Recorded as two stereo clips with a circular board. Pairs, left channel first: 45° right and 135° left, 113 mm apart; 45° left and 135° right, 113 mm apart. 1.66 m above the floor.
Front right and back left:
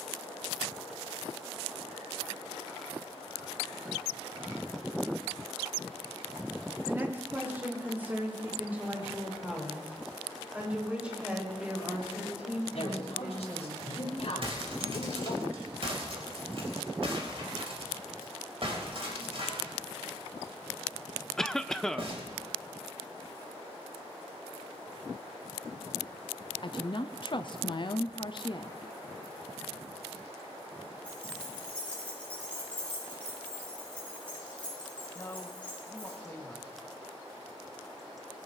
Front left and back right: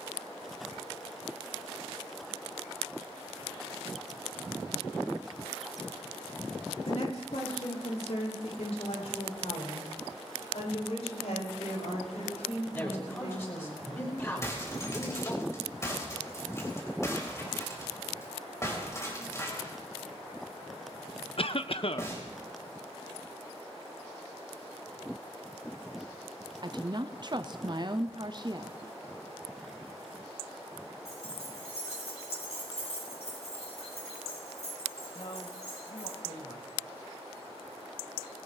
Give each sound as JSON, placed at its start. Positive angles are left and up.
{"t": 6.9, "sound": "a woman speaking", "azimuth_deg": 65, "distance_m": 3.0}
{"t": 12.7, "sound": "a man speaking", "azimuth_deg": -20, "distance_m": 6.0}
{"t": 14.4, "sound": "breaking glass", "azimuth_deg": 105, "distance_m": 4.0}
{"t": 21.4, "sound": "a cough", "azimuth_deg": 40, "distance_m": 0.7}
{"t": 26.6, "sound": "a woman speaking", "azimuth_deg": -90, "distance_m": 0.5}
{"t": 31.1, "sound": "keys jangling", "azimuth_deg": 35, "distance_m": 10.0}
{"t": 35.1, "sound": "a man speaking", "azimuth_deg": 25, "distance_m": 2.5}